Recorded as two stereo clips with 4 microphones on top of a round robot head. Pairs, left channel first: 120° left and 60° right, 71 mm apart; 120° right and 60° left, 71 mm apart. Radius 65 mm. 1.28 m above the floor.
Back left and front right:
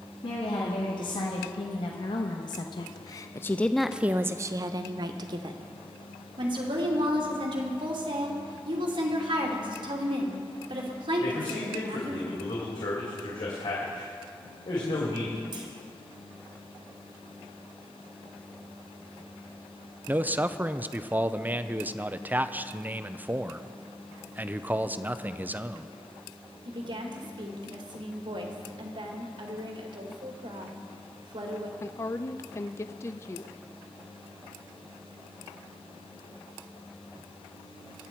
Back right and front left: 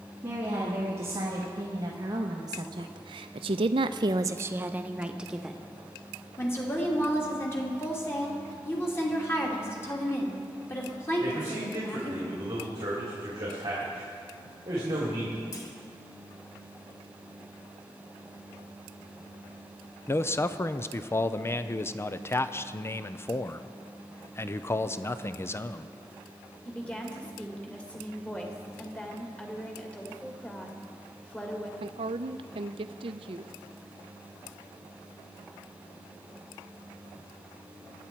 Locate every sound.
0.2 s a woman speaking: 115° left, 2 m; by 5.6 s 30° right, 1.2 m
6.4 s a woman speaking: 65° right, 2.5 m
11.2 s a man speaking: 100° left, 3 m
15.5 s a clunk: 80° right, 2 m
20.1 s a man speaking: 105° right, 0.5 m
26.6 s a woman speaking: 50° right, 2.0 m
31.8 s a woman speaking: 65° left, 0.5 m